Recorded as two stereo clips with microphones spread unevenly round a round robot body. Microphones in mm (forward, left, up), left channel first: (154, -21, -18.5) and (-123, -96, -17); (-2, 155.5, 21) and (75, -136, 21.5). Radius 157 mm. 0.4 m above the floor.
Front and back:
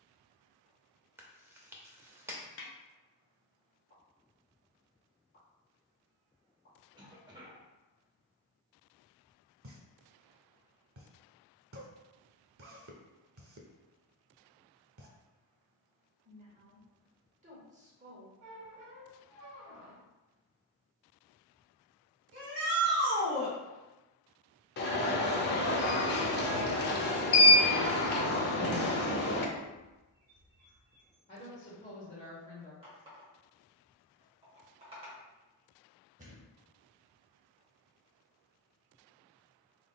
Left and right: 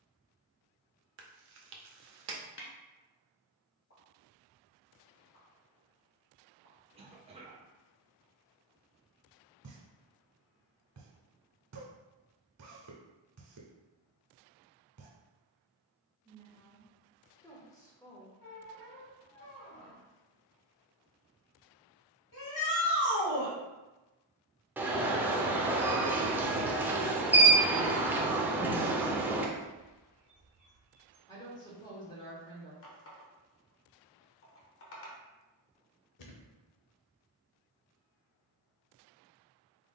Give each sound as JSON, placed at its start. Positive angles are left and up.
{"t": 1.2, "sound": "chewing", "azimuth_deg": -85, "distance_m": 0.7}
{"t": 2.6, "sound": "a snare drum", "azimuth_deg": 55, "distance_m": 0.8}
{"t": 3.9, "sound": "a pop", "azimuth_deg": 65, "distance_m": 2.0}
{"t": 7.0, "sound": "a cough", "azimuth_deg": -110, "distance_m": 0.8}
{"t": 9.6, "sound": "a pop", "azimuth_deg": -120, "distance_m": 0.8}
{"t": 16.2, "sound": "a woman speaking", "azimuth_deg": 170, "distance_m": 0.9}
{"t": 18.4, "sound": "a squeak", "azimuth_deg": 160, "distance_m": 1.4}
{"t": 22.3, "sound": "a shout", "azimuth_deg": 145, "distance_m": 2.0}
{"t": 24.8, "sound": "an alarm", "azimuth_deg": 5, "distance_m": 0.5}
{"t": 29.6, "sound": "a bird", "azimuth_deg": -160, "distance_m": 1.0}
{"t": 31.3, "sound": "a woman speaking", "azimuth_deg": 45, "distance_m": 1.3}
{"t": 32.8, "sound": "a running tap", "azimuth_deg": 125, "distance_m": 0.9}
{"t": 36.2, "sound": "a thud", "azimuth_deg": 125, "distance_m": 0.7}